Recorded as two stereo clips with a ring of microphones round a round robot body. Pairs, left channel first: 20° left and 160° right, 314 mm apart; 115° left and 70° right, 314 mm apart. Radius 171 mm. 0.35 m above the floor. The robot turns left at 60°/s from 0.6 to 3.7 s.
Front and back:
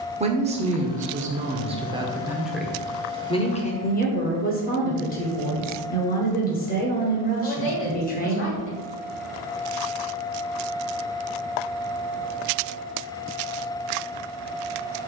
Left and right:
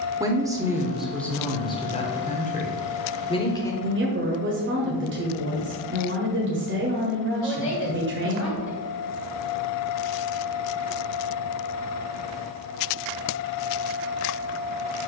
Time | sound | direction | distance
0.2 | a woman speaking | 130° right | 1.3 m
3.8 | a woman speaking | 30° right | 1.6 m
7.4 | a woman speaking | 65° left | 3 m